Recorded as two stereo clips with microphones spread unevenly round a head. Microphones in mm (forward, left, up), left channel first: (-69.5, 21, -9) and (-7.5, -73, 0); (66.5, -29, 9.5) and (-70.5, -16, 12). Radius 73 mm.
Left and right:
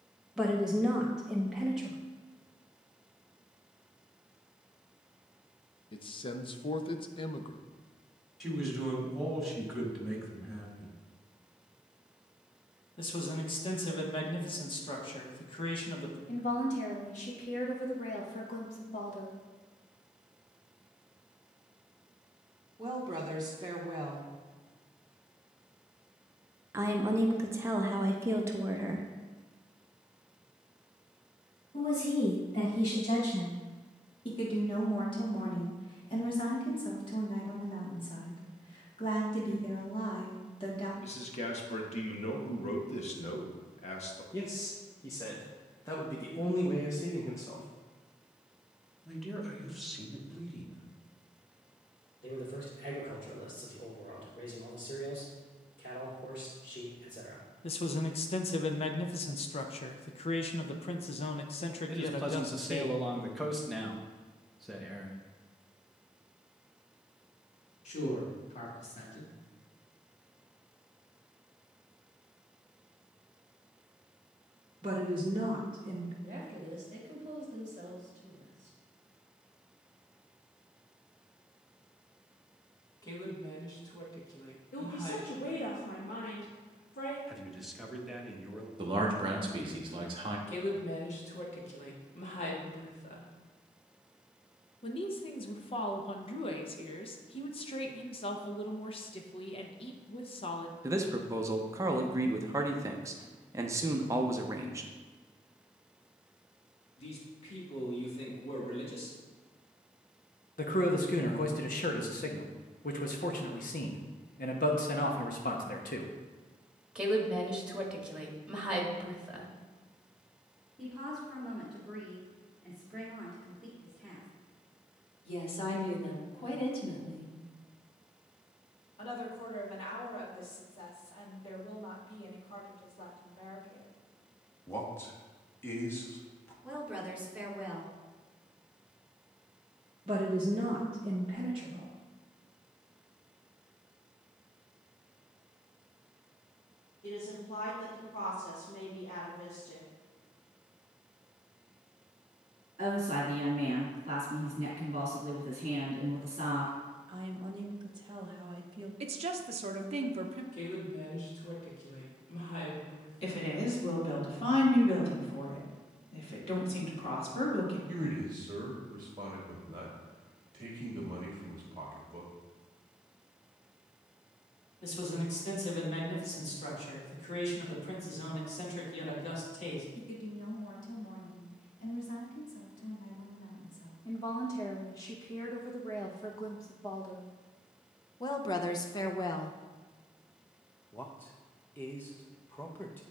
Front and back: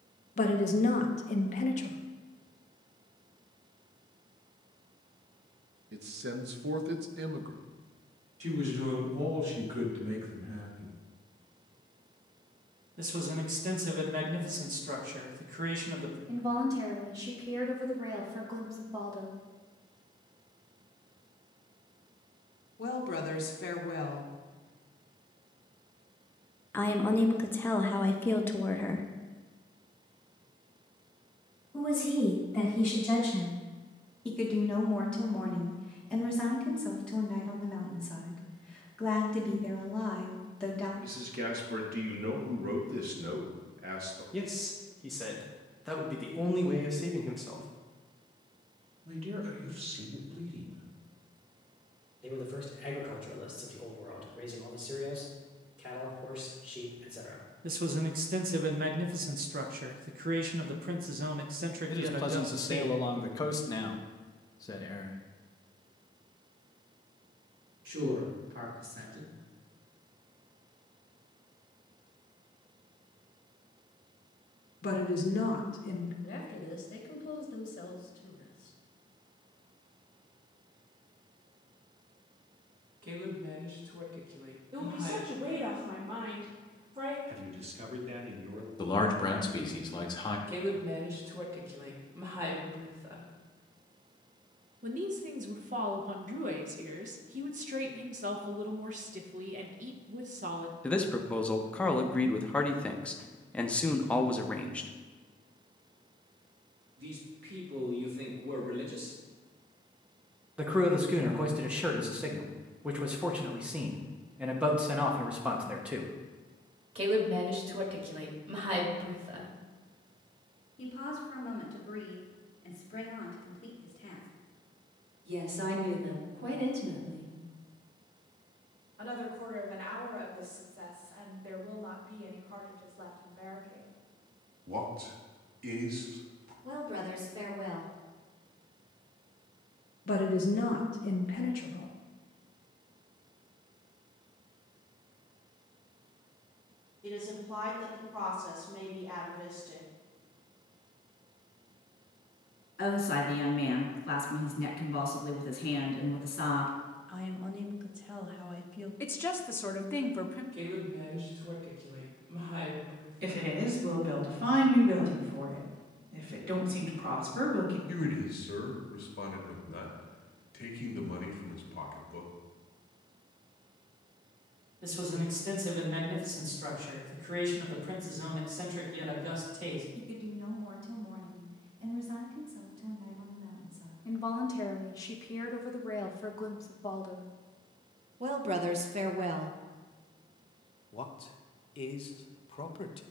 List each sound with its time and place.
0.4 s a woman speaking: 30° left, 0.7 m
5.9 s a man speaking: 165° left, 0.6 m
8.4 s a man speaking: 145° right, 2.5 m
13.0 s a man speaking: 155° left, 1.3 m
16.3 s a woman speaking: 105° left, 1.3 m
22.8 s a woman speaking: 10° left, 1.1 m
26.7 s a woman speaking: 40° right, 0.6 m
31.7 s a woman speaking: 80° left, 2.5 m
34.2 s a woman speaking: 75° left, 1.3 m
41.0 s a man speaking: 140° left, 1.1 m
44.3 s a man speaking: 80° left, 0.7 m
49.0 s a man speaking: 150° right, 1.3 m
52.2 s a man speaking: 90° left, 3 m
57.6 s a man speaking: 150° left, 0.5 m
61.9 s a man speaking: 40° left, 0.6 m
67.8 s a man speaking: 145° left, 1.7 m
74.8 s a woman speaking: 5° left, 1.0 m
76.2 s a woman speaking: 5° right, 1.3 m
83.0 s a woman speaking: 175° left, 1.3 m
84.7 s a woman speaking: 110° left, 0.8 m
87.3 s a man speaking: 145° right, 1.2 m
88.8 s a man speaking: 40° right, 0.9 m
90.5 s a woman speaking: 105° left, 1.3 m
94.8 s a woman speaking: 145° left, 0.8 m
100.8 s a man speaking: 65° right, 0.6 m
107.0 s a man speaking: 150° left, 1.9 m
110.6 s a man speaking: 90° left, 0.8 m
117.0 s a woman speaking: 140° right, 1.8 m
120.8 s a woman speaking: 35° left, 1.6 m
125.2 s a woman speaking: 160° left, 2.0 m
129.0 s a woman speaking: 160° left, 2.0 m
134.7 s a man speaking: 170° right, 1.2 m
136.6 s a woman speaking: 135° right, 3 m
140.1 s a woman speaking: straight ahead, 0.7 m
147.0 s a woman speaking: 95° left, 1.3 m
152.8 s a woman speaking: 5° left, 1.9 m
157.1 s a woman speaking: 100° right, 1.1 m
159.0 s a woman speaking: 80° right, 0.5 m
160.5 s a woman speaking: 125° left, 1.8 m
163.2 s a woman speaking: 150° left, 2 m
167.9 s a man speaking: 10° left, 1.5 m
174.8 s a man speaking: 140° left, 2 m
179.9 s a woman speaking: 120° left, 1.8 m
184.1 s a woman speaking: 60° left, 0.7 m
188.2 s a woman speaking: 155° left, 0.6 m
190.9 s a man speaking: 50° left, 0.5 m